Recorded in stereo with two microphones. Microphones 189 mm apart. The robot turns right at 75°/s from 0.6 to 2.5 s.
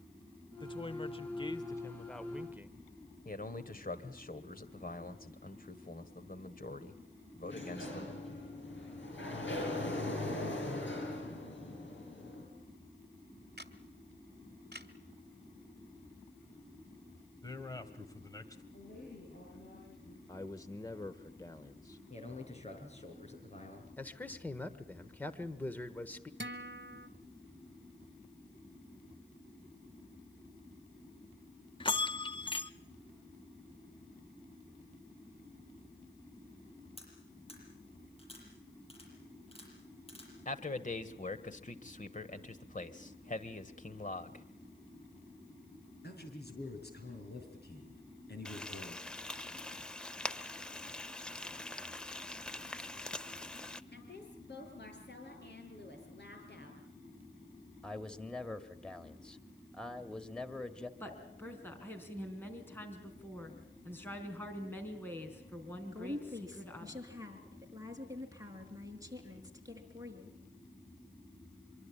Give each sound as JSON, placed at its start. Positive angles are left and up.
{"t": 0.6, "sound": "a woman speaking", "side_deg": 25, "distance_m": 0.9}
{"t": 3.2, "sound": "a man speaking", "side_deg": 50, "distance_m": 1.8}
{"t": 7.5, "sound": "a sliding door", "side_deg": 80, "distance_m": 6.5}
{"t": 13.6, "sound": "a camera shutter", "side_deg": -60, "distance_m": 1.4}
{"t": 17.4, "sound": "a man speaking", "side_deg": 20, "distance_m": 2.0}
{"t": 18.7, "sound": "a woman speaking", "side_deg": 55, "distance_m": 9.0}
{"t": 20.3, "sound": "a man speaking", "side_deg": 20, "distance_m": 1.0}
{"t": 22.1, "sound": "a man speaking", "side_deg": 35, "distance_m": 4.5}
{"t": 24.0, "sound": "a man speaking", "side_deg": 10, "distance_m": 1.4}
{"t": 26.4, "sound": "a guitar", "side_deg": -75, "distance_m": 1.1}
{"t": 31.8, "sound": "a bell", "side_deg": 25, "distance_m": 0.7}
{"t": 37.0, "sound": "cutlery clinking", "side_deg": 30, "distance_m": 7.5}
{"t": 40.5, "sound": "a man speaking", "side_deg": 40, "distance_m": 1.4}
{"t": 46.0, "sound": "a man speaking", "side_deg": 60, "distance_m": 5.5}
{"t": 48.5, "sound": "frying", "side_deg": 5, "distance_m": 0.8}
{"t": 53.9, "sound": "a woman speaking", "side_deg": 65, "distance_m": 6.0}
{"t": 57.8, "sound": "a man speaking", "side_deg": 5, "distance_m": 1.4}
{"t": 61.0, "sound": "a woman speaking", "side_deg": 10, "distance_m": 4.5}
{"t": 65.9, "sound": "a woman speaking", "side_deg": -20, "distance_m": 4.5}